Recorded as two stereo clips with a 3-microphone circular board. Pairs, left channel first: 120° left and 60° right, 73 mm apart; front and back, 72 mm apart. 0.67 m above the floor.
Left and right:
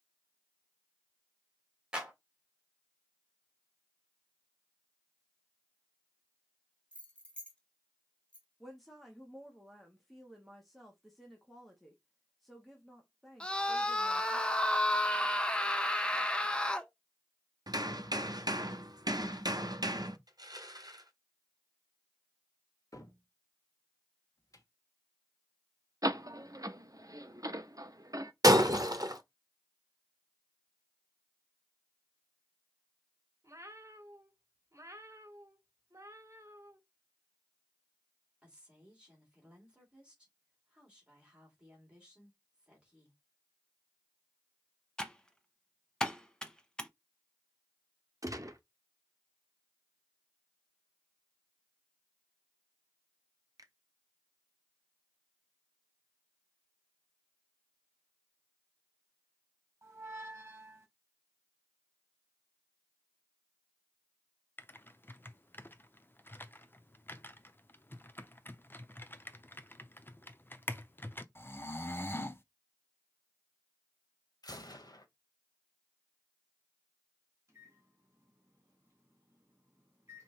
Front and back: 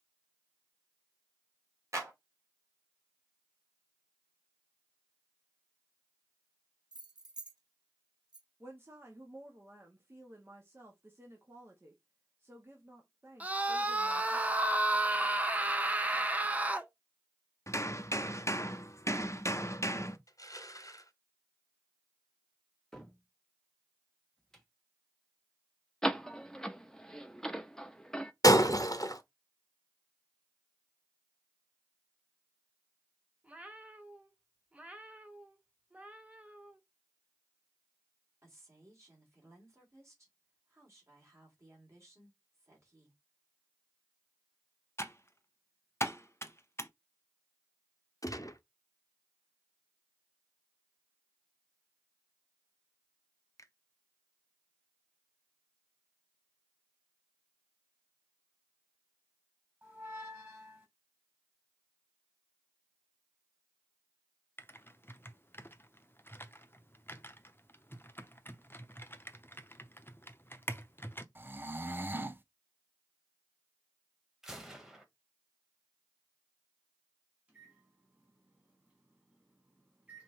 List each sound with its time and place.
1.9 s a clap: 140° right, 1.9 m
6.9 s keys jangling: 170° right, 1.0 m
8.6 s a woman speaking: 155° right, 1.2 m
13.4 s a scream: 170° left, 0.7 m
17.7 s hammering: 45° right, 0.6 m
20.3 s crushing: 35° right, 1.0 m
22.9 s a cupboard door: 85° left, 1.2 m
26.0 s a door slam: 80° right, 0.6 m
28.4 s breaking glass: 35° right, 0.9 m
33.4 s a cat meowing: 105° right, 0.9 m
38.4 s a woman speaking: 135° right, 2.5 m
45.0 s typing on a keyboard: 45° left, 0.8 m
48.2 s a gunshot: 30° right, 0.8 m
53.6 s a finger snap: 35° right, 0.7 m
59.8 s a squeak: 115° right, 3 m
64.6 s typing on a keyboard: 60° left, 0.5 m
71.3 s snoring: 145° left, 0.6 m
74.4 s a gunshot: 100° left, 1.1 m
77.5 s a microwave: 115° right, 3 m